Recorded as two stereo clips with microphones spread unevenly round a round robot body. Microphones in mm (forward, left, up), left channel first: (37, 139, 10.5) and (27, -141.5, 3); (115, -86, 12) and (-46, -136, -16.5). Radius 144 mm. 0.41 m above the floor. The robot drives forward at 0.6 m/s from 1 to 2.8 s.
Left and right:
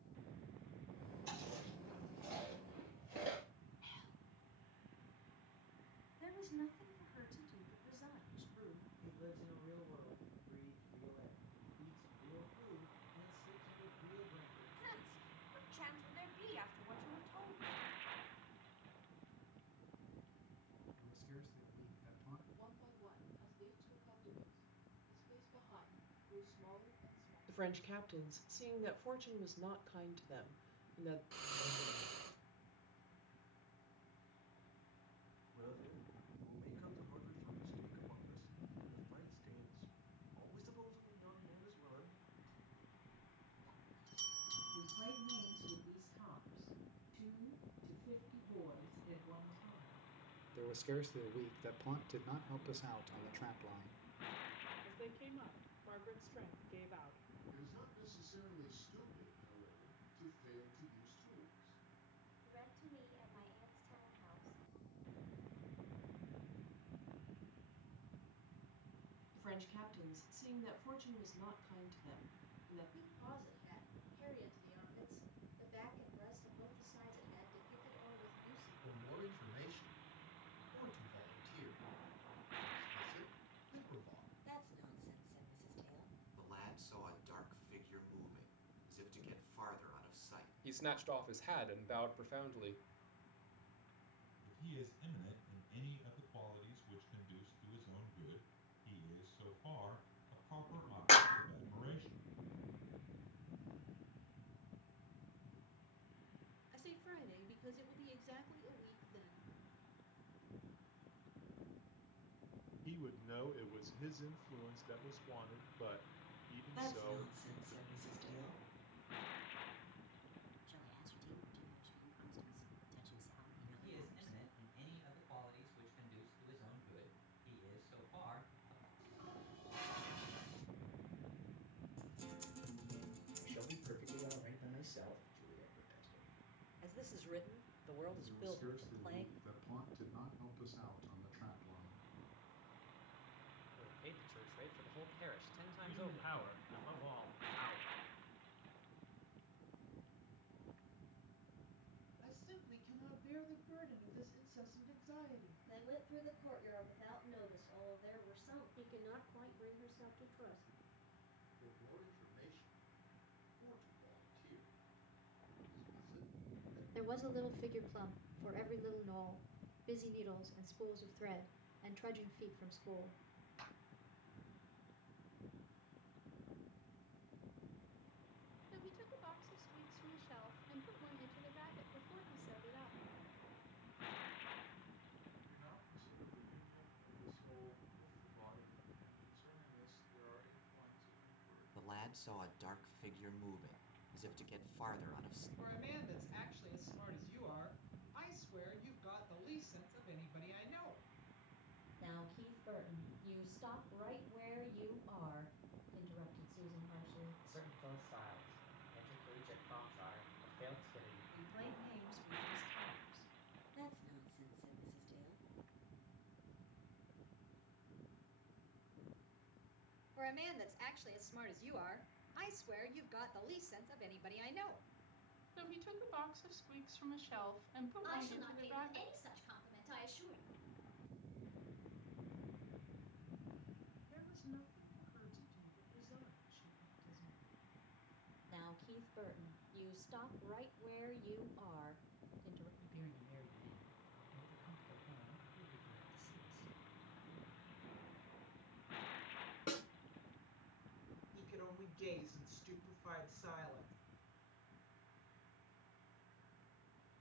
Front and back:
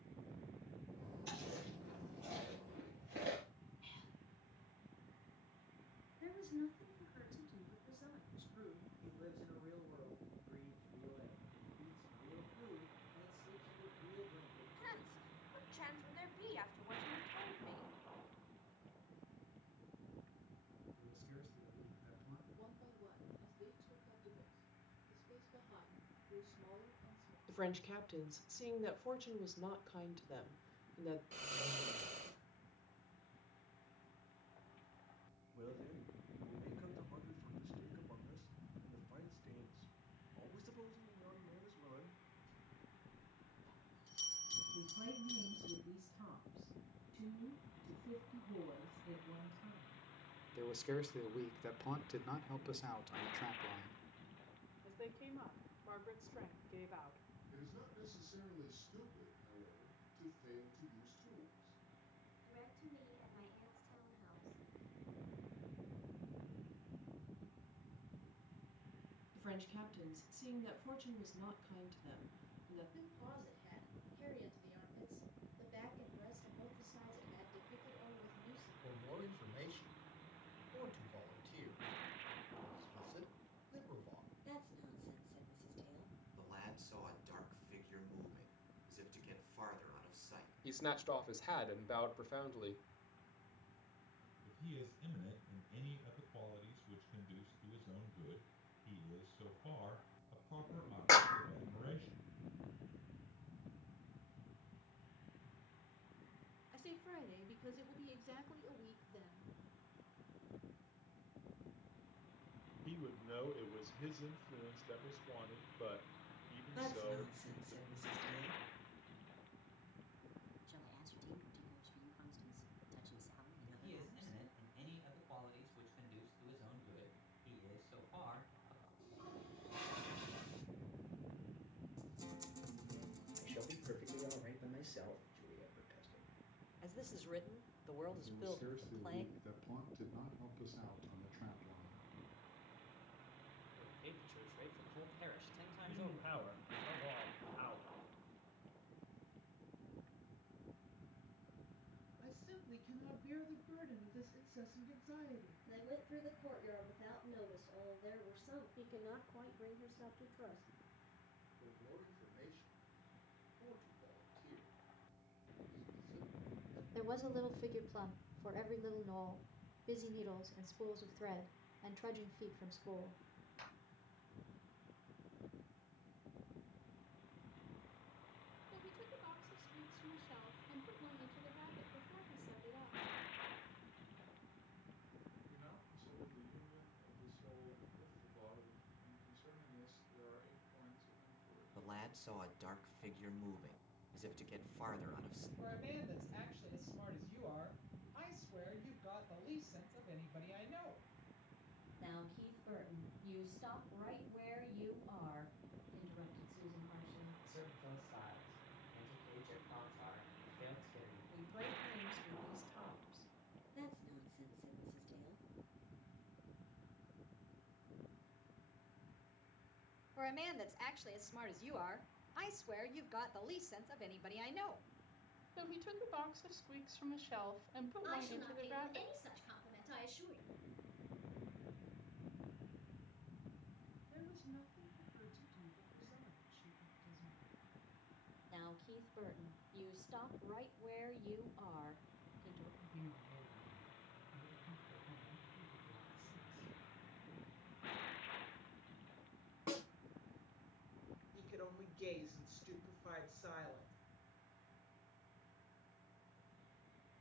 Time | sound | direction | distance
1.3 | chewing | 150° right | 5.5 m
3.8 | whispering | 160° left | 1.8 m
6.2 | a woman speaking | 160° left | 2.5 m
8.6 | a man speaking | 155° right | 5 m
14.8 | a woman speaking | 45° right | 1.7 m
20.9 | a man speaking | 175° right | 3.5 m
22.6 | a woman speaking | 145° right | 7.5 m
27.5 | a woman speaking | 100° right | 1.2 m
31.3 | snoring | 130° right | 1.1 m
35.5 | a man speaking | 135° right | 2.5 m
42.5 | a bell | 125° right | 8 m
44.7 | a woman speaking | 110° right | 3.5 m
50.5 | a man speaking | 100° right | 0.8 m
54.8 | a woman speaking | 130° right | 0.9 m
57.5 | a man speaking | 125° right | 4 m
62.5 | a woman speaking | 175° right | 3 m
69.3 | a woman speaking | 120° right | 5 m
72.9 | a woman speaking | 140° right | 7.5 m
78.8 | a man speaking | 115° right | 2.5 m
84.5 | a woman speaking | 130° right | 7.5 m
86.4 | a man speaking | 130° right | 4.5 m
90.6 | a man speaking | 50° right | 1.0 m
94.4 | a man speaking | 140° left | 4 m
101.1 | a clap | 80° left | 0.6 m
106.7 | a woman speaking | 100° right | 1.6 m
112.8 | a man speaking | 150° left | 0.9 m
116.8 | a woman speaking | 165° right | 5.5 m
120.7 | a woman speaking | 100° right | 2.5 m
123.7 | a man speaking | 120° right | 2.5 m
129.0 | a toilet flushing | 135° right | 7.5 m
132.0 | a guitar | 140° right | 0.8 m
133.4 | a man speaking | 160° right | 6.5 m
136.8 | a man speaking | 90° right | 1.1 m
138.2 | a man speaking | 130° right | 2.5 m
143.8 | a man speaking | 155° right | 1.0 m
145.8 | a man speaking | 155° left | 1.4 m
152.2 | a woman speaking | 155° right | 7.5 m
155.7 | a woman speaking | 145° right | 7.5 m
158.8 | a woman speaking | 110° right | 1.7 m
161.6 | a man speaking | 135° right | 5 m
166.9 | a woman speaking | 120° right | 0.9 m
173.6 | a clap | 130° right | 7 m
178.7 | a woman speaking | 175° left | 1.0 m
185.5 | a man speaking | 130° right | 6 m
191.8 | a man speaking | 130° left | 0.8 m
195.6 | a woman speaking | 155° left | 1.8 m
202.0 | a woman speaking | 165° right | 2.5 m
207.4 | a man speaking | 170° right | 2.5 m
211.3 | a woman speaking | 115° right | 2.5 m
213.8 | a woman speaking | 120° right | 7 m
220.2 | a woman speaking | 90° right | 1.3 m
225.6 | a woman speaking | 110° right | 1.9 m
228.0 | a woman speaking | 170° right | 5.5 m
234.1 | a woman speaking | 150° left | 2 m
238.5 | a woman speaking | 155° right | 1.2 m
242.8 | a man speaking | 140° left | 2.0 m
249.7 | a snare drum | 140° left | 1.7 m
251.3 | a woman speaking | 175° right | 4.5 m